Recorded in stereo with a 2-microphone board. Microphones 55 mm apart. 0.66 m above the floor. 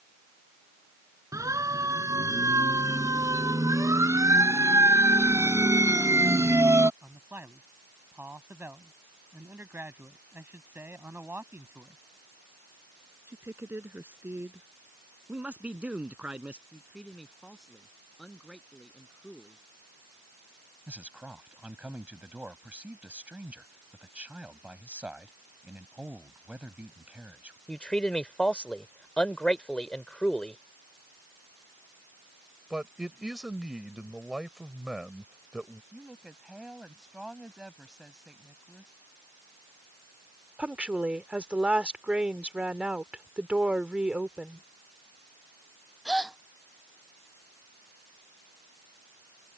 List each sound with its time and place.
1.3 s a siren: 75° right (ahead or behind); by 6.9 s 55° right (ahead or behind)
7.0 s a man speaking: 40° right (ahead or behind)
13.3 s a woman speaking: 45° right (ahead or behind)
15.3 s a man speaking: 25° right (ahead or behind)
16.7 s a man speaking: 10° left (ahead or behind)
20.9 s a man speaking: 25° right (ahead or behind)
27.7 s a man speaking: 20° left (ahead or behind)
32.7 s a man speaking: 10° right (ahead or behind)
35.9 s a woman speaking: 10° right (ahead or behind)
40.6 s a woman speaking: 20° right (ahead or behind)
46.0 s a gasp: centre (ahead or behind)